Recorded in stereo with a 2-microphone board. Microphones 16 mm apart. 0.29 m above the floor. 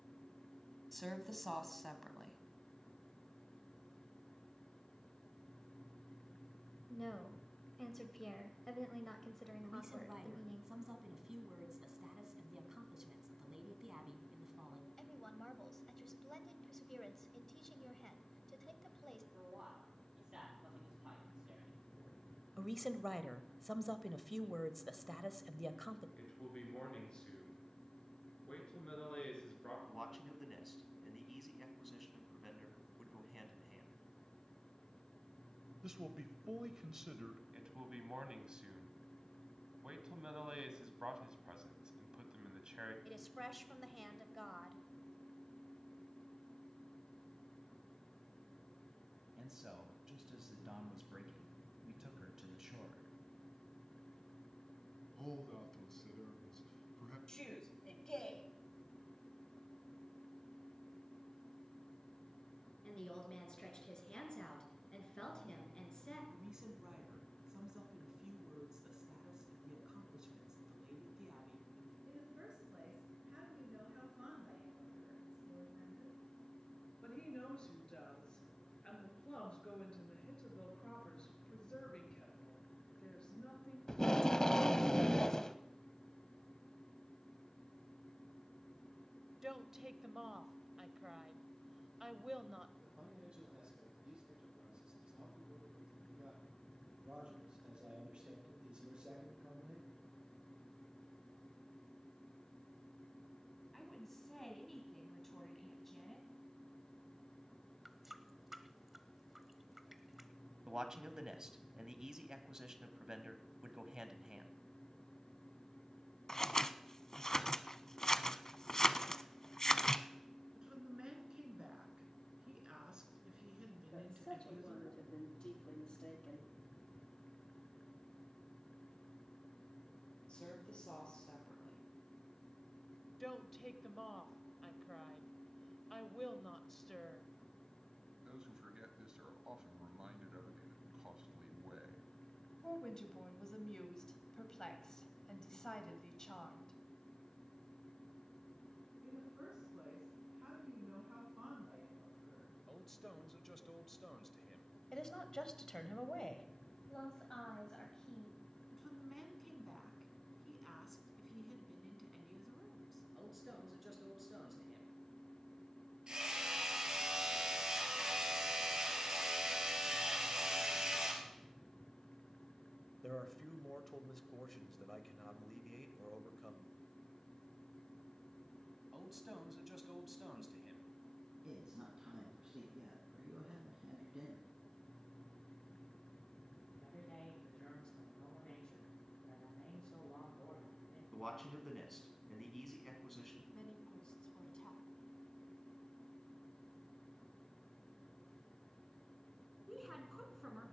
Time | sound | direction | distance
0.9 | a woman speaking | centre (ahead or behind) | 1.7 m
6.9 | a woman speaking | 20° left (ahead or behind) | 1.2 m
9.6 | a woman speaking | 35° right (ahead or behind) | 2.5 m
15.0 | a woman speaking | 15° left (ahead or behind) | 1.5 m
19.3 | a man speaking | 45° right (ahead or behind) | 9 m
22.6 | a woman speaking | 10° left (ahead or behind) | 0.9 m
26.2 | a man speaking | 60° left (ahead or behind) | 5 m
29.9 | a man speaking | 10° left (ahead or behind) | 2.5 m
35.8 | a man speaking | 30° right (ahead or behind) | 0.9 m
37.5 | a man speaking | 50° right (ahead or behind) | 1.8 m
43.0 | a woman speaking | 5° right (ahead or behind) | 1.3 m
49.4 | a man speaking | 30° right (ahead or behind) | 1.7 m
55.2 | a man speaking | 15° left (ahead or behind) | 2 m
57.3 | a man speaking | 40° left (ahead or behind) | 1.8 m
62.8 | a woman speaking | 45° left (ahead or behind) | 4 m
66.3 | a woman speaking | 35° right (ahead or behind) | 3.5 m
72.0 | a woman speaking | 60° right (ahead or behind) | 4.5 m
77.0 | a woman speaking | 55° left (ahead or behind) | 4.5 m
83.9 | tape being pulled | 40° left (ahead or behind) | 0.8 m
89.4 | a woman speaking | 25° right (ahead or behind) | 1.0 m
92.8 | a man speaking | 75° right (ahead or behind) | 10 m
97.0 | a man speaking | 80° right | 8 m
103.7 | a woman speaking | 20° left (ahead or behind) | 1.9 m
107.8 | a running tap | 15° right (ahead or behind) | 1.0 m
110.7 | a man speaking | 35° right (ahead or behind) | 1.4 m
116.3 | scissors | 40° left (ahead or behind) | 0.6 m
120.5 | a woman speaking | 50° right (ahead or behind) | 3.5 m
123.9 | a woman speaking | 75° left (ahead or behind) | 8 m
130.3 | a woman speaking | 80° left | 5.5 m
133.2 | a woman speaking | 15° left (ahead or behind) | 1.0 m
138.2 | a man speaking | 45° right (ahead or behind) | 1.7 m
142.6 | a woman speaking | 35° left (ahead or behind) | 1.9 m
149.0 | a woman speaking | 65° right (ahead or behind) | 3 m
152.7 | a man speaking | 15° left (ahead or behind) | 1.1 m
154.9 | a woman speaking | 40° left (ahead or behind) | 1.6 m
156.9 | a woman speaking | 45° left (ahead or behind) | 2 m
158.7 | a woman speaking | 10° left (ahead or behind) | 2.5 m
163.2 | a man speaking | 10° right (ahead or behind) | 5 m
166.1 | hammering | 50° right (ahead or behind) | 4 m
173.0 | a man speaking | 15° left (ahead or behind) | 1.2 m
178.9 | a man speaking | 10° right (ahead or behind) | 2 m
181.4 | a man speaking | 60° right (ahead or behind) | 3 m
186.8 | a man speaking | 55° left (ahead or behind) | 4.5 m
191.1 | a man speaking | 20° left (ahead or behind) | 2 m
193.5 | a woman speaking | 60° left (ahead or behind) | 2.5 m
199.7 | a woman speaking | 10° right (ahead or behind) | 3.5 m